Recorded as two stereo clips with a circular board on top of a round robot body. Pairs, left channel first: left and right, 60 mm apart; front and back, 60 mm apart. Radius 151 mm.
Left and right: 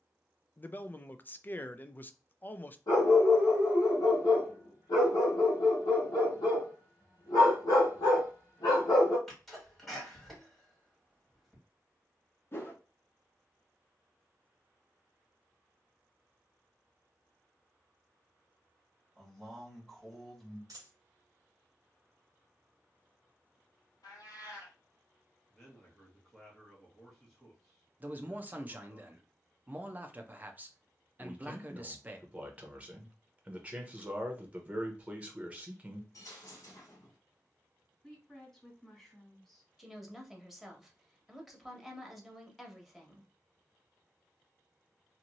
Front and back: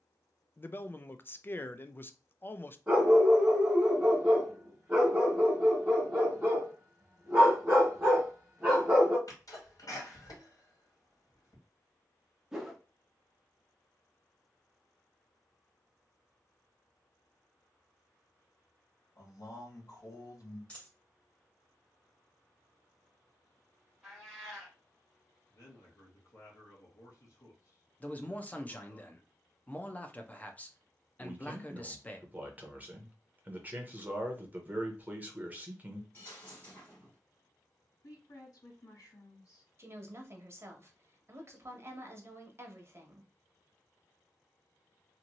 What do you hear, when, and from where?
0.6 s a man speaking: 40° left, 0.5 m
2.9 s a dog barking: 105° left, 1.0 m
9.3 s a sneeze: 10° left, 1.9 m
12.5 s a whoosh: 100° left, 1.1 m
19.2 s a man speaking: 5° left, 1.9 m
20.7 s a dropped coin: 70° right, 1.5 m
24.0 s a cat meowing: 100° left, 1.2 m
25.5 s a man speaking: 10° left, 1.4 m
28.0 s a man speaking: 50° right, 0.8 m
31.2 s a man speaking: 140° right, 1.0 m
36.1 s a dropped coin: 55° left, 0.9 m
38.0 s a woman speaking: 5° left, 2 m
39.8 s a woman speaking: 175° right, 1.3 m